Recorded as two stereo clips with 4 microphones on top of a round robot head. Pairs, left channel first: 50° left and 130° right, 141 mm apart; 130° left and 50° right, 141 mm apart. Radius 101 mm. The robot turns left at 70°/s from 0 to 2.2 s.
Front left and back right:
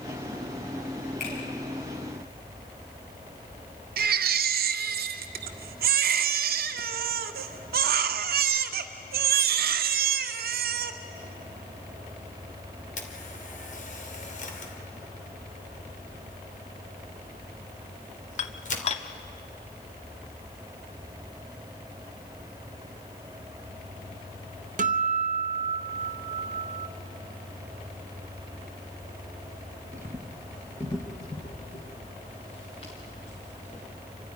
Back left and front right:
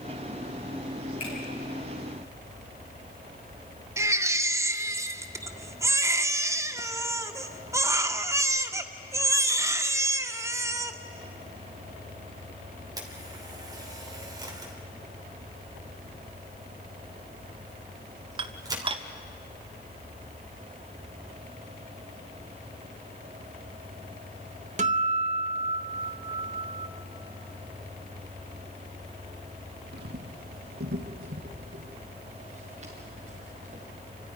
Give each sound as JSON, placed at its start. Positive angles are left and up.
{"t": 1.2, "sound": "a finger snap", "azimuth_deg": 80, "distance_m": 7.0}
{"t": 4.0, "sound": "a baby crying", "azimuth_deg": -120, "distance_m": 0.8}
{"t": 13.0, "sound": "a camera shutter", "azimuth_deg": 15, "distance_m": 2.5}
{"t": 18.4, "sound": "dishes clattering", "azimuth_deg": 5, "distance_m": 0.8}
{"t": 24.8, "sound": "a guitar", "azimuth_deg": -90, "distance_m": 0.8}
{"t": 29.9, "sound": "footsteps", "azimuth_deg": -60, "distance_m": 1.6}